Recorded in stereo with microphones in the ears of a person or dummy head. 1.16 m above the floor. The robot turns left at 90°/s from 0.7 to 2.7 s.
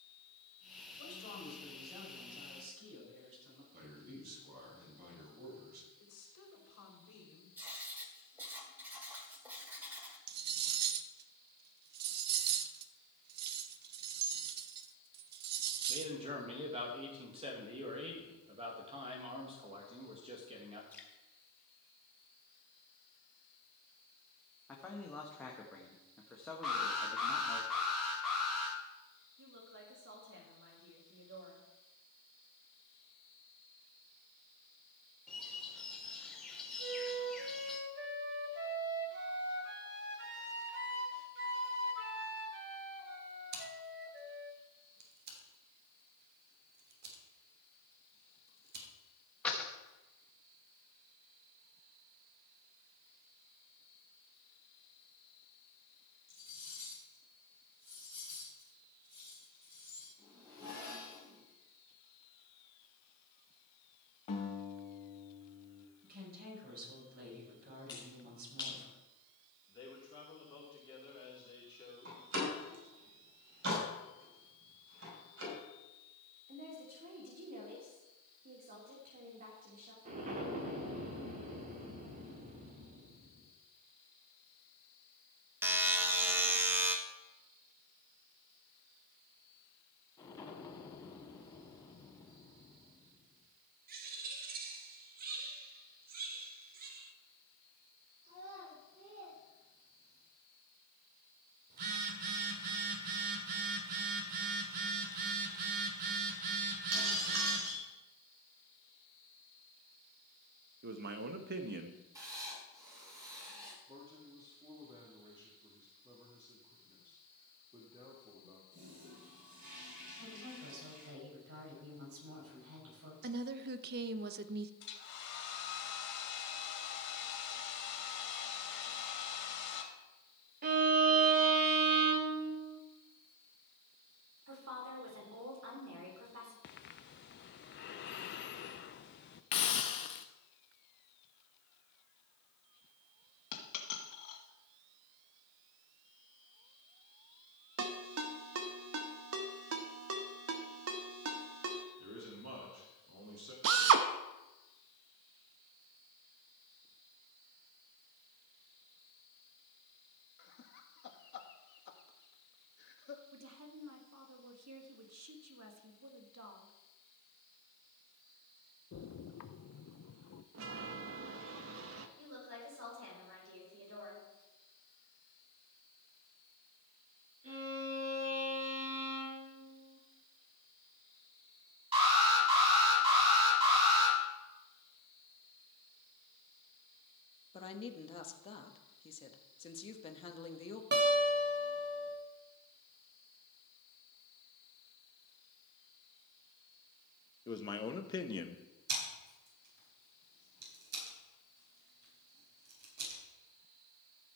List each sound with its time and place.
0.9 s a man speaking: 85° left, 6 m; by 3.6 s 75° right, 6 m
3.7 s a man speaking: 50° right (ahead or behind), 6 m
6.0 s a woman speaking: 75° left (ahead or behind), 4 m
7.6 s writing: 10° right (ahead or behind), 1.7 m
10.3 s cutlery clinking: 50° right (ahead or behind), 0.8 m
15.9 s a man speaking: 25° right (ahead or behind), 1.7 m
20.9 s dripping: 10° left (ahead or behind), 2 m
24.7 s a man speaking: 10° left (ahead or behind), 1.3 m
26.6 s an alarm: centre (ahead or behind), 2.5 m
29.4 s a woman speaking: 55° right (ahead or behind), 2.5 m
35.3 s a bird: 5° left (ahead or behind), 0.9 m
36.8 s a flute: 50° right (ahead or behind), 1.1 m
43.5 s scissors: 55° right (ahead or behind), 2.5 m
49.4 s a door slam: 10° left (ahead or behind), 1.2 m
56.3 s cutlery clinking: 30° right (ahead or behind), 2.5 m
60.2 s a zipper: 15° right (ahead or behind), 4 m
64.3 s a guitar: 35° left (ahead or behind), 1.8 m
66.0 s a woman speaking: 50° right (ahead or behind), 5.5 m
67.9 s a finger snap: 25° left (ahead or behind), 2.5 m
69.7 s a man speaking: 25° left (ahead or behind), 4 m
72.0 s a door slam: 70° right (ahead or behind), 5 m
76.5 s a woman speaking: 40° right (ahead or behind), 3 m
80.0 s an explosion: 40° right (ahead or behind), 1.5 m
85.6 s a buzzer: 10° right (ahead or behind), 1.3 m
90.2 s an explosion: 20° left (ahead or behind), 1.6 m
93.9 s a bird: 50° right (ahead or behind), 1.6 m
98.2 s a child speaking: 40° right (ahead or behind), 6.5 m
101.7 s a phone buzzing: 50° right (ahead or behind), 1.2 m
106.9 s breaking glass: 80° right, 4 m
110.8 s a man speaking: 50° right (ahead or behind), 0.8 m
112.2 s writing: 15° right (ahead or behind), 3 m
113.9 s a man speaking: 25° right (ahead or behind), 1.8 m
118.7 s a toilet flushing: 45° right (ahead or behind), 5 m
120.1 s a woman speaking: 75° right (ahead or behind), 6.5 m
123.2 s a woman speaking: 55° right (ahead or behind), 0.7 m
124.8 s a hair dryer: 60° left (ahead or behind), 2.5 m
130.6 s a violin: 45° right (ahead or behind), 0.7 m
134.5 s a woman speaking: 75° right (ahead or behind), 3 m
136.6 s breathing: 50° left (ahead or behind), 0.6 m
139.5 s a hiss: 30° left (ahead or behind), 0.6 m
143.5 s a dropped coin: 60° left (ahead or behind), 2 m
147.8 s a ringtone: 70° right (ahead or behind), 1.0 m
152.0 s a man speaking: 70° right (ahead or behind), 2.5 m
153.6 s a drill: 65° right (ahead or behind), 0.6 m
160.4 s laughter: 60° left (ahead or behind), 1.3 m
163.3 s a woman speaking: 80° right, 1.5 m
168.9 s a splash: 70° left (ahead or behind), 0.7 m
170.5 s a chime: 75° right (ahead or behind), 0.8 m
172.2 s a woman speaking: 80° right, 5.5 m
177.4 s a violin: 40° right (ahead or behind), 6 m
181.9 s an alarm: 30° right (ahead or behind), 6 m
187.5 s a woman speaking: 30° left (ahead or behind), 1.1 m
190.9 s a guitar: 45° right (ahead or behind), 1.0 m
197.5 s a man speaking: 20° left (ahead or behind), 0.9 m
198.9 s scissors: 55° right (ahead or behind), 4.5 m